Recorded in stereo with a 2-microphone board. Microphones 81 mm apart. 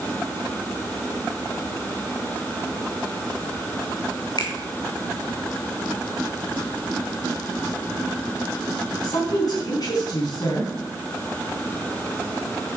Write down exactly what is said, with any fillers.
Something to interest you, sir.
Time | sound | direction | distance
4.4 | a finger snap | 55° left (ahead or behind) | 3 m
9.0 | a woman speaking | 55° left (ahead or behind) | 4 m